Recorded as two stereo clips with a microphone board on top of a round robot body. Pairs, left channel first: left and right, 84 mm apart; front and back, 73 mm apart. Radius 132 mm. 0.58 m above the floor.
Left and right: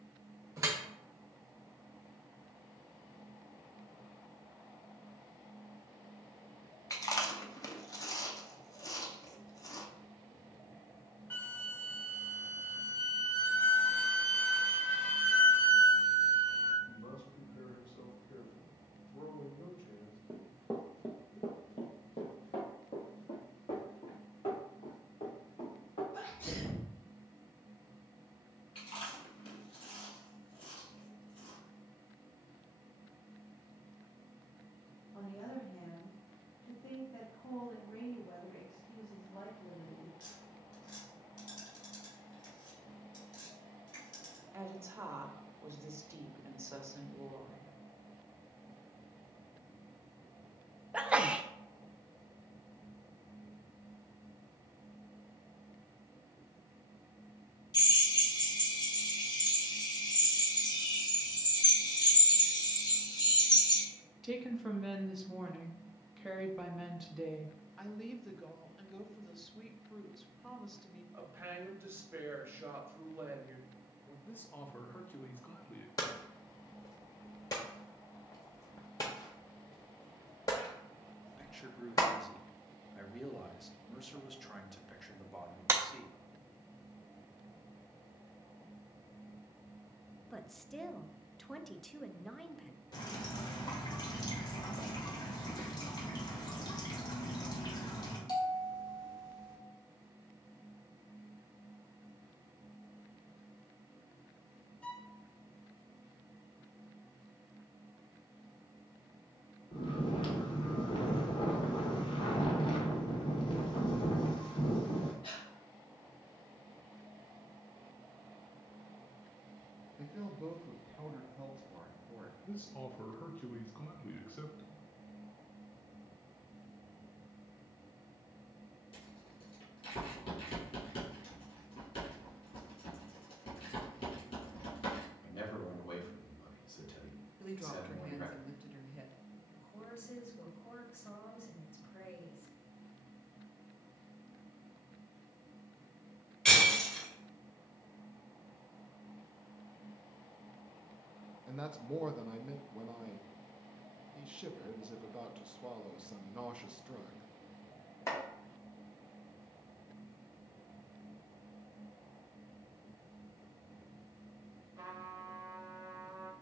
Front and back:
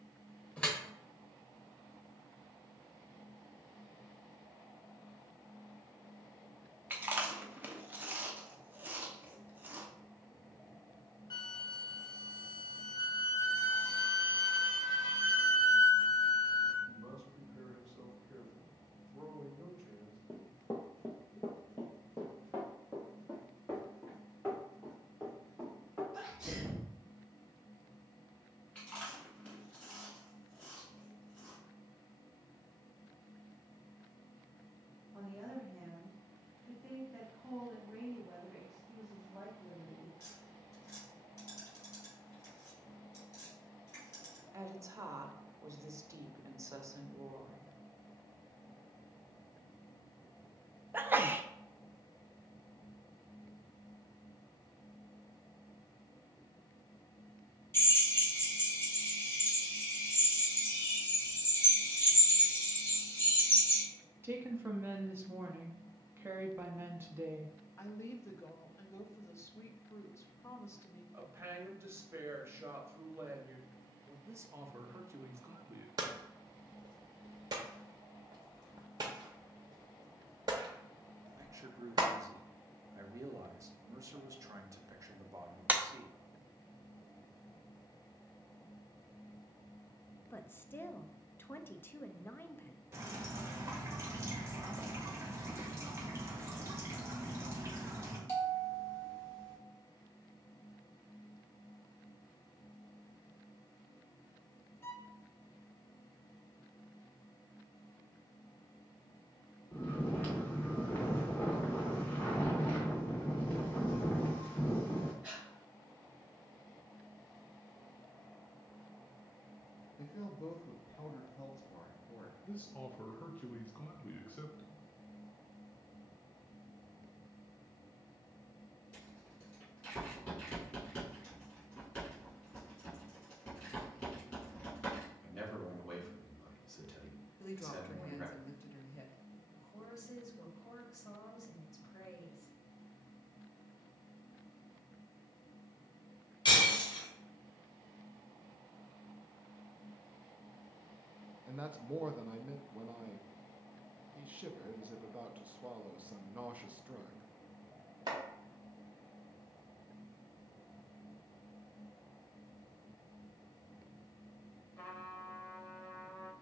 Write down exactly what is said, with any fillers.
You must prepare yourself carefully. Throw in your chance. On the other hand, to think that cold and rainy weather excuses life liberty. At its heart was this deep, incessant roaring. Taken from men this morning, carried by men today. I leave the gall and go for the sweet fruits promised to me. A pang of despair shot through Lanyard. With this offer, Hercules completed. The picture grew hazy. I realized Mercer was trying to picture the bottom of the sea. But still, twenty-two and ninepence. They fell both with powdered feldspar and thorium. This offer Hercules gladly accepted. I never run away from anybody, said Teddy. Lily dropped her hands and lifted her head. The choruses were choric songs in its praise. And that's more than I meant when I... He shivered as if about to swallow some nauseous drug.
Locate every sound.
0.6 s dripping: 65° right, 1.1 m
6.9 s chewing: 125° left, 0.8 m
11.3 s a flute: 20° left, 0.8 m
16.8 s a man speaking: 90° left, 2.5 m
20.3 s running footsteps: 65° right, 0.6 m; by 26.0 s 80° left, 3 m
26.1 s a sneeze: 115° left, 1.2 m
28.8 s chewing: 75° left, 1.3 m
35.1 s a woman speaking: 95° left, 1.4 m
40.2 s tapping: 55° left, 1.9 m
44.5 s a woman speaking: 140° right, 0.9 m
50.9 s a sneeze: 155° right, 0.6 m
57.7 s a drill: 55° left, 1.1 m
64.2 s a woman speaking: 175° right, 0.8 m
67.8 s a woman speaking: 5° left, 0.8 m
71.1 s a woman speaking: 140° right, 1.2 m
74.2 s a man speaking: 150° left, 0.8 m
76.0 s hammering: 140° left, 0.5 m
81.3 s a man speaking: straight behind, 0.9 m
85.7 s a clap: 125° right, 0.8 m
90.3 s a woman speaking: 5° left, 0.6 m
92.9 s dripping: 125° left, 1.0 m
98.3 s a bell: 60° left, 2 m
104.8 s a violin: 25° left, 0.8 m
109.7 s snoring: 65° left, 0.9 m
115.2 s breathing: 100° left, 2.5 m
120.0 s a man speaking: 20° right, 0.8 m
122.4 s a man speaking: 45° left, 0.6 m
128.9 s a rattle: 75° left, 2.0 m
135.2 s a man speaking: 80° left, 1.5 m
137.4 s a woman speaking: 25° right, 0.8 m
139.5 s a woman speaking: 30° left, 1.5 m
146.4 s breaking glass: 10° left, 1.1 m
151.5 s a man speaking: 150° right, 0.6 m
158.1 s chopping: 150° left, 0.6 m
164.8 s a trumpet: 55° right, 1.2 m